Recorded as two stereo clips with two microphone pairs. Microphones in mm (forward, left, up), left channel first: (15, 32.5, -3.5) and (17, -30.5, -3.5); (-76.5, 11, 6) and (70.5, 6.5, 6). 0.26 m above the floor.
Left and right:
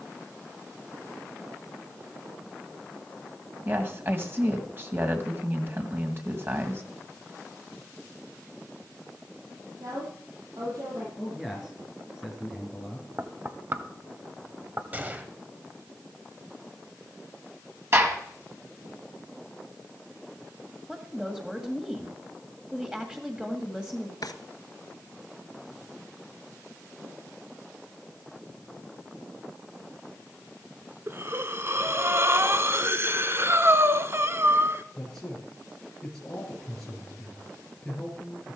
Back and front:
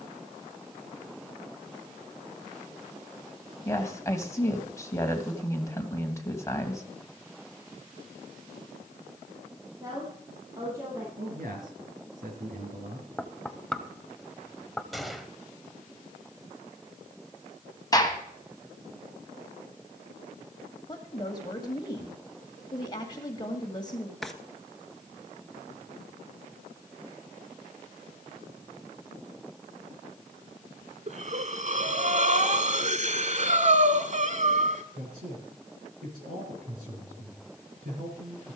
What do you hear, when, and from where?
3.6 s a woman speaking: 125° right, 2.0 m
9.8 s a woman speaking: 70° right, 8 m
11.2 s a man speaking: 5° right, 4.5 m
13.2 s knocking: 100° right, 0.9 m
14.9 s a gunshot: 90° right, 1.3 m
17.9 s a gunshot: 125° right, 2 m
20.9 s a woman speaking: 160° right, 1.7 m
24.2 s a drawer: 90° left, 1.2 m
31.1 s breathing: 40° right, 0.7 m
35.0 s a man speaking: 10° left, 5.5 m